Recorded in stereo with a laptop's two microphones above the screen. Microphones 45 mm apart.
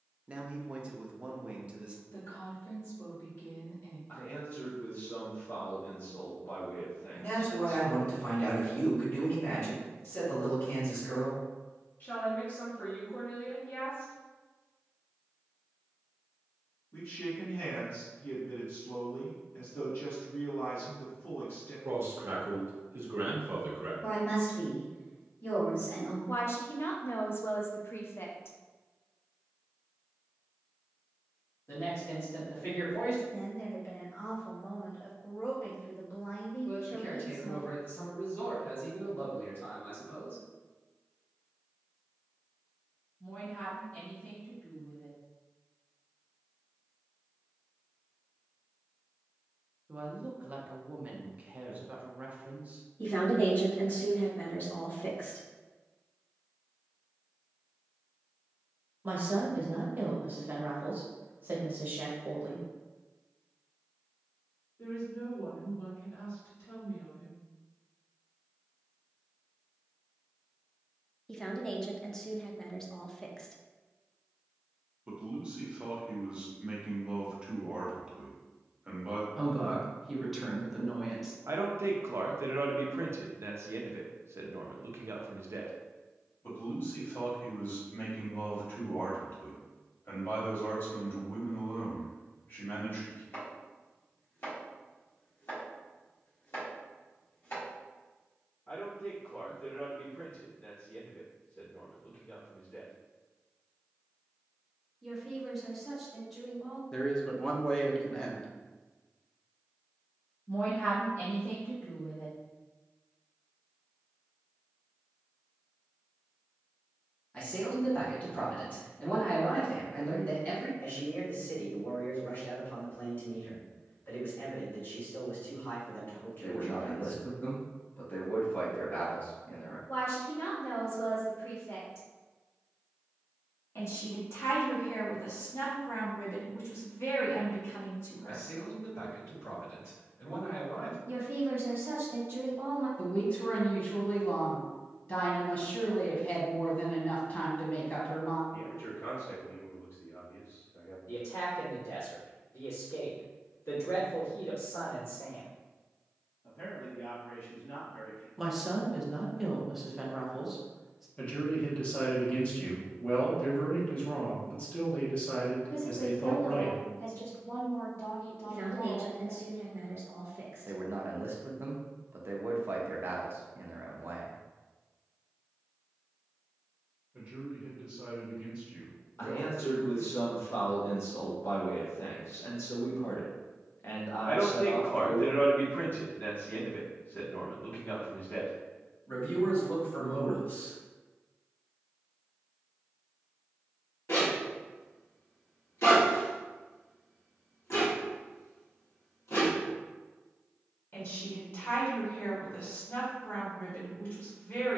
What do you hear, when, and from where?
0.3 s a man speaking: 25° right (ahead or behind), 0.6 m
2.1 s a woman speaking: 65° left (ahead or behind), 1.6 m
4.1 s a man speaking: 45° left (ahead or behind), 1.2 m
7.1 s a man speaking: 75° left (ahead or behind), 1.9 m
12.0 s a woman speaking: 40° left (ahead or behind), 0.9 m
16.9 s a man speaking: 65° left (ahead or behind), 1.9 m
21.9 s a man speaking: 65° right (ahead or behind), 0.7 m
24.0 s a woman speaking: 65° left (ahead or behind), 1.7 m
26.3 s a woman speaking: 60° left (ahead or behind), 0.5 m
31.7 s a man speaking: 80° left, 1.5 m
33.3 s a woman speaking: 75° left (ahead or behind), 1.3 m
36.6 s a man speaking: 45° left (ahead or behind), 1.4 m
43.2 s a woman speaking: 40° left (ahead or behind), 1.3 m
49.9 s a woman speaking: 35° right (ahead or behind), 0.5 m
53.0 s a woman speaking: 50° left (ahead or behind), 1.7 m
59.0 s a woman speaking: 45° right (ahead or behind), 1.1 m
64.8 s a woman speaking: 85° left, 1.9 m
71.3 s a woman speaking: 15° left (ahead or behind), 0.5 m
75.1 s a man speaking: 25° right (ahead or behind), 0.7 m
79.4 s a woman speaking: 5° right (ahead or behind), 0.7 m
81.5 s a man speaking: 75° right (ahead or behind), 0.5 m
86.4 s a man speaking: 55° left (ahead or behind), 1.7 m
93.3 s chopping: 65° left (ahead or behind), 1.6 m
98.7 s a man speaking: 40° left (ahead or behind), 1.2 m
105.0 s a woman speaking: centre (ahead or behind), 0.8 m
106.9 s a man speaking: 15° left (ahead or behind), 0.7 m
110.5 s a woman speaking: 70° left (ahead or behind), 1.0 m
117.3 s a man speaking: 30° left (ahead or behind), 1.3 m
120.8 s a man speaking: 55° left (ahead or behind), 2.0 m
126.4 s a man speaking: 45° left (ahead or behind), 1.8 m
129.9 s a woman speaking: 65° left (ahead or behind), 1.3 m
133.8 s a woman speaking: 75° left (ahead or behind), 1.3 m
138.2 s a man speaking: 70° left (ahead or behind), 1.8 m
141.1 s a woman speaking: 60° right (ahead or behind), 0.9 m
143.0 s a woman speaking: 35° left (ahead or behind), 1.4 m
148.5 s a man speaking: 80° left, 1.6 m
151.1 s a man speaking: 85° left, 1.8 m
156.4 s a man speaking: 60° left (ahead or behind), 1.8 m
158.4 s a woman speaking: 5° right (ahead or behind), 0.6 m
161.2 s a man speaking: 30° left (ahead or behind), 1.0 m
165.7 s a woman speaking: 70° left (ahead or behind), 1.5 m
168.4 s a woman speaking: 70° right (ahead or behind), 0.7 m
170.7 s a man speaking: 60° right (ahead or behind), 0.6 m
177.1 s a man speaking: 35° right (ahead or behind), 0.8 m
179.2 s a man speaking: 70° left (ahead or behind), 0.8 m
184.2 s a man speaking: 45° left (ahead or behind), 1.2 m
189.1 s a man speaking: 50° left (ahead or behind), 1.7 m
194.1 s a zipper: 90° left, 1.6 m
200.9 s a woman speaking: 55° left (ahead or behind), 1.5 m